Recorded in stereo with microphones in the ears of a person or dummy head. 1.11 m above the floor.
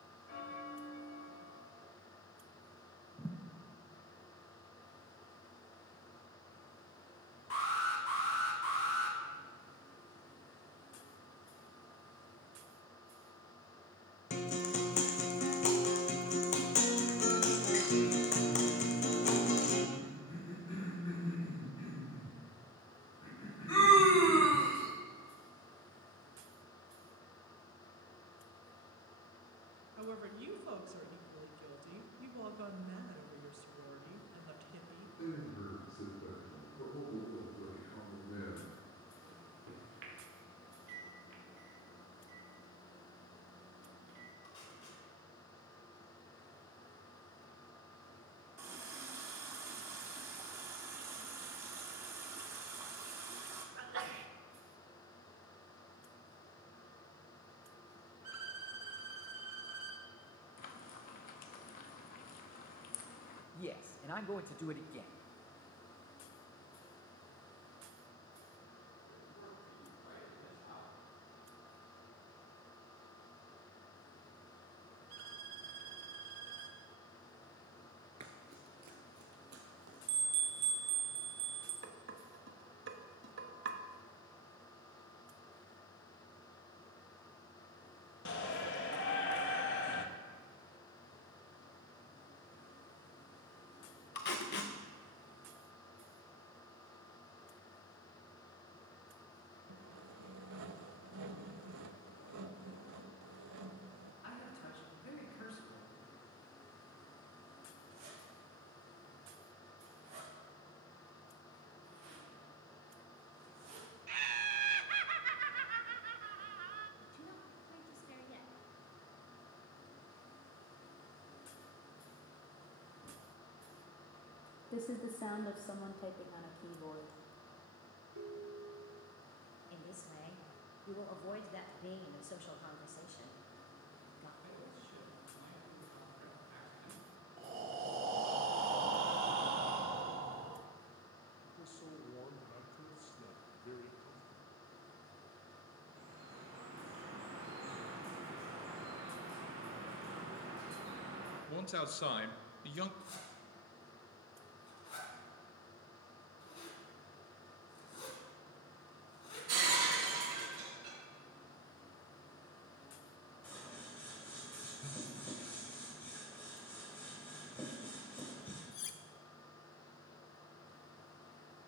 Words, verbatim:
However, you folks are equally guilty. You've all gone mad over your sorority and left Hippie. Yes, and I'm going to do it again. This is the sound of someone typing on a keyboard. In this way, you will avoid that being in a social conversation. It was so warm and I could have slept very comfortably. Once outside, the young...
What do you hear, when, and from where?
0.3 s a bell: 60° left (ahead or behind), 1.5 m
3.2 s a thud: 5° left (ahead or behind), 1.4 m
7.5 s an alarm: 70° left (ahead or behind), 3 m
14.3 s a guitar: 40° left (ahead or behind), 1.0 m
20.0 s a cough: 25° left (ahead or behind), 5 m
23.7 s a scream: 15° left (ahead or behind), 5.5 m
30.0 s a woman speaking: 60° right (ahead or behind), 1.2 m
35.2 s a man speaking: 50° left (ahead or behind), 2.5 m
39.2 s a microwave: 80° right, 2.5 m
44.4 s tape being pulled: 30° left (ahead or behind), 4 m
48.6 s a running tap: 10° right (ahead or behind), 1.7 m
53.8 s a sneeze: 65° right (ahead or behind), 1.2 m
58.2 s a violin: 15° right (ahead or behind), 1.2 m
60.6 s frying: 40° left (ahead or behind), 0.6 m
63.5 s a man speaking: 5° left (ahead or behind), 0.5 m
69.0 s a man speaking: 50° left (ahead or behind), 3 m
75.1 s a violin: 40° right (ahead or behind), 1.4 m
78.2 s running footsteps: 30° right (ahead or behind), 1.2 m; by 80.0 s 60° right (ahead or behind), 3 m
80.1 s a bell: 55° right (ahead or behind), 2.0 m
81.8 s dishes clattering: 60° right (ahead or behind), 1.0 m
88.2 s a shout: 60° left (ahead or behind), 1.4 m
94.2 s tape being pulled: 55° left (ahead or behind), 1.1 m
99.7 s sawing: 70° right (ahead or behind), 0.7 m
104.2 s a man speaking: 70° left (ahead or behind), 3 m
107.9 s a zipper: 45° right (ahead or behind), 7 m
114.1 s laughter: 40° right (ahead or behind), 0.7 m
117.0 s a woman speaking: 45° left (ahead or behind), 1.5 m
123.0 s typing on a keyboard: 25° left (ahead or behind), 0.9 m
128.2 s a ringtone: 75° right (ahead or behind), 1.4 m
129.7 s a woman speaking: 40° left (ahead or behind), 1.3 m
134.4 s a man speaking: 85° right, 4.5 m
137.4 s breathing: 35° right (ahead or behind), 1.9 m
141.4 s a man speaking: 30° left (ahead or behind), 1.4 m
145.9 s dripping: 25° right (ahead or behind), 5 m
151.5 s a man speaking: 50° left (ahead or behind), 0.6 m
153.0 s a zipper: 30° left (ahead or behind), 3.5 m
159.5 s breaking glass: 25° right (ahead or behind), 4.5 m
163.4 s scissors: 10° left (ahead or behind), 3 m
168.7 s cutlery clinking: 65° left (ahead or behind), 0.8 m